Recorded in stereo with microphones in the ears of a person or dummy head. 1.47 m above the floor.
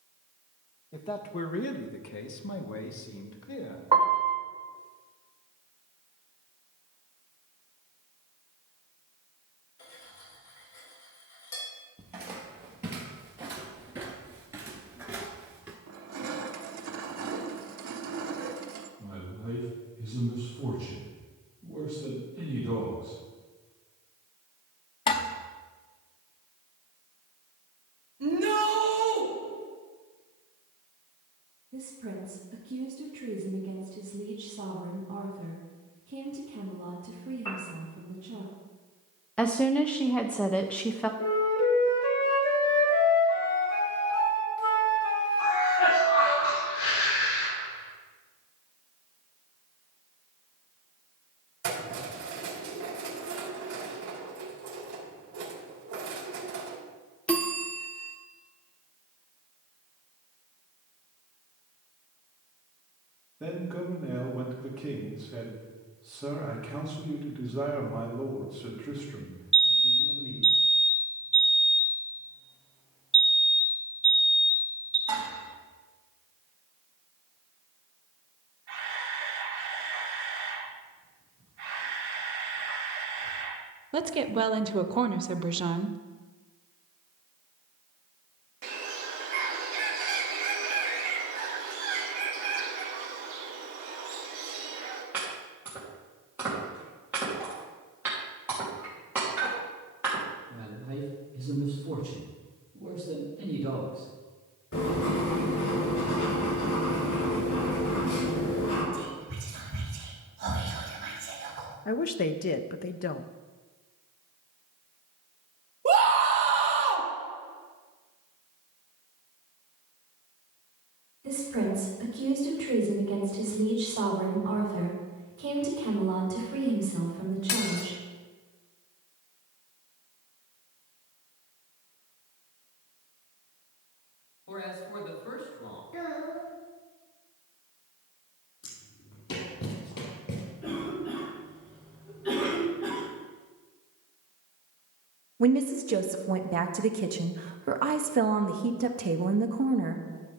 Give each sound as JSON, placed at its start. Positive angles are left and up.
{"t": 0.9, "sound": "a man speaking", "side_deg": 20, "distance_m": 1.0}
{"t": 3.9, "sound": "a piano", "side_deg": -25, "distance_m": 2.5}
{"t": 9.8, "sound": "cutlery clinking", "side_deg": 55, "distance_m": 3.5}
{"t": 12.0, "sound": "footsteps", "side_deg": -15, "distance_m": 2.5}
{"t": 15.9, "sound": "crushing", "side_deg": -70, "distance_m": 1.3}
{"t": 19.0, "sound": "a man speaking", "side_deg": -15, "distance_m": 3.0}
{"t": 25.1, "sound": "dishes clattering", "side_deg": 25, "distance_m": 0.7}
{"t": 28.2, "sound": "a shout", "side_deg": -60, "distance_m": 2.5}
{"t": 31.7, "sound": "a woman speaking", "side_deg": -35, "distance_m": 2.0}
{"t": 37.5, "sound": "a piano", "side_deg": 20, "distance_m": 1.9}
{"t": 39.4, "sound": "a woman speaking", "side_deg": 5, "distance_m": 0.6}
{"t": 41.2, "sound": "a flute", "side_deg": 85, "distance_m": 2.0}
{"t": 45.4, "sound": "a cough", "side_deg": 75, "distance_m": 3.5}
{"t": 51.6, "sound": "keys jangling", "side_deg": -70, "distance_m": 3.0}
{"t": 57.3, "sound": "a bell", "side_deg": 5, "distance_m": 0.7}
{"t": 63.4, "sound": "a man speaking", "side_deg": -5, "distance_m": 2.5}
{"t": 69.5, "sound": "a fire alarm", "side_deg": 0, "distance_m": 1.5}
{"t": 75.1, "sound": "dishes clattering", "side_deg": -15, "distance_m": 2.0}
{"t": 78.7, "sound": "a camera shutter", "side_deg": -65, "distance_m": 1.9}
{"t": 83.9, "sound": "a woman speaking", "side_deg": -30, "distance_m": 0.6}
{"t": 88.6, "sound": "a bird", "side_deg": -45, "distance_m": 1.9}
{"t": 95.1, "sound": "chopping", "side_deg": -10, "distance_m": 3.0}
{"t": 100.5, "sound": "a man speaking", "side_deg": -35, "distance_m": 4.5}
{"t": 104.7, "sound": "writing", "side_deg": 75, "distance_m": 4.0}
{"t": 108.9, "sound": "whispering", "side_deg": -55, "distance_m": 2.5}
{"t": 111.8, "sound": "a woman speaking", "side_deg": 40, "distance_m": 0.5}
{"t": 115.8, "sound": "a scream", "side_deg": -40, "distance_m": 1.2}
{"t": 121.2, "sound": "a woman speaking", "side_deg": -55, "distance_m": 4.0}
{"t": 127.5, "sound": "dishes clattering", "side_deg": 55, "distance_m": 1.0}
{"t": 134.5, "sound": "a man speaking", "side_deg": 80, "distance_m": 3.5}
{"t": 135.9, "sound": "a child speaking", "side_deg": 55, "distance_m": 1.8}
{"t": 138.6, "sound": "footsteps", "side_deg": 60, "distance_m": 3.0}
{"t": 140.6, "sound": "a cough", "side_deg": 5, "distance_m": 3.5}
{"t": 145.4, "sound": "a woman speaking", "side_deg": -45, "distance_m": 0.8}